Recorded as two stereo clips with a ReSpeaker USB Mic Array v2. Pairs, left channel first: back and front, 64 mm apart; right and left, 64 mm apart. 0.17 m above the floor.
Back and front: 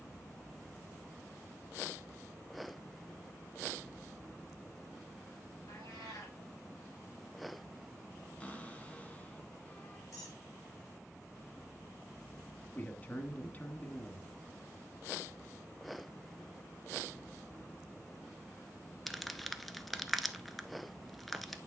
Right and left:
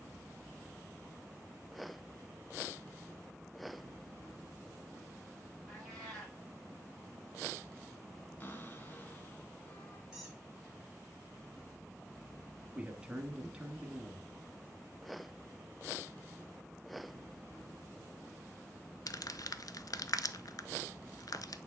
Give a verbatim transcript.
We have turned and turned again.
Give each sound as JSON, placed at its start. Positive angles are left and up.
{"t": 5.7, "sound": "a cat meowing", "azimuth_deg": 180, "distance_m": 3.5}
{"t": 8.4, "sound": "a cupboard door", "azimuth_deg": -125, "distance_m": 1.3}
{"t": 10.1, "sound": "a squeak", "azimuth_deg": 170, "distance_m": 5.5}
{"t": 12.8, "sound": "a man speaking", "azimuth_deg": 145, "distance_m": 1.2}
{"t": 19.1, "sound": "crumpling", "azimuth_deg": -90, "distance_m": 0.5}